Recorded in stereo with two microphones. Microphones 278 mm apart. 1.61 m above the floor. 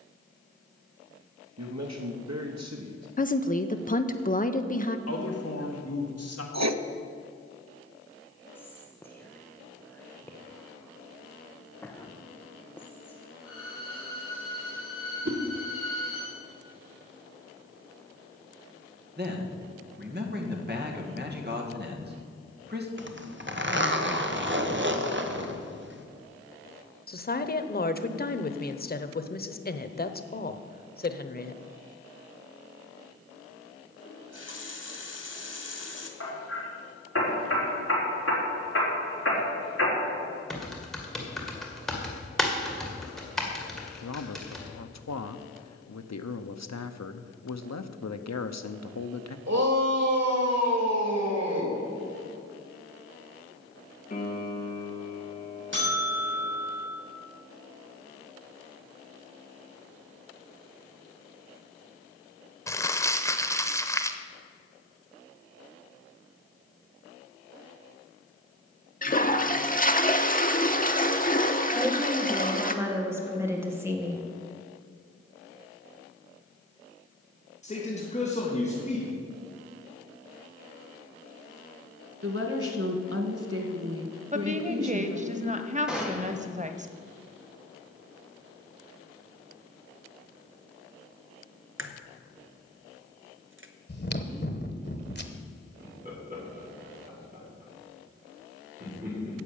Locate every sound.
1.6 s a man speaking: 85° right, 1.1 m
3.2 s a woman speaking: 30° left (ahead or behind), 0.5 m
5.1 s a man speaking: 65° left (ahead or behind), 2.0 m
6.5 s writing: 85° right, 0.6 m
8.6 s whispering: 5° left (ahead or behind), 0.8 m
13.4 s a violin: 50° left (ahead or behind), 5.5 m
15.2 s a whoosh: 55° right (ahead or behind), 1.3 m
19.2 s a man speaking: 40° right (ahead or behind), 1.9 m
23.0 s a zipper: 45° right (ahead or behind), 1.0 m
27.1 s a woman speaking: 35° left (ahead or behind), 0.8 m
34.0 s a running tap: 65° left (ahead or behind), 1.6 m
36.2 s hammering: 55° left (ahead or behind), 4 m
40.5 s typing on a keyboard: centre (ahead or behind), 2 m
44.0 s a man speaking: 85° left, 0.8 m
49.5 s a shout: 80° right, 3 m
54.1 s a piano: 35° left (ahead or behind), 2 m
55.7 s a buzzer: 45° right (ahead or behind), 5.5 m
62.7 s crumpling: 10° left (ahead or behind), 0.8 m
69.0 s a toilet flushing: 30° left (ahead or behind), 0.7 m
71.7 s a woman speaking: 10° right (ahead or behind), 1.9 m
77.6 s a man speaking: 25° left (ahead or behind), 2 m
82.2 s a woman speaking: 55° right (ahead or behind), 1.8 m
84.3 s a woman speaking: 25° right (ahead or behind), 0.9 m
85.9 s a gunshot: 5° right (ahead or behind), 2 m
91.8 s a crack: 50° right (ahead or behind), 1.0 m
93.9 s chewing: 40° left (ahead or behind), 1.0 m
95.8 s laughter: 35° right (ahead or behind), 5 m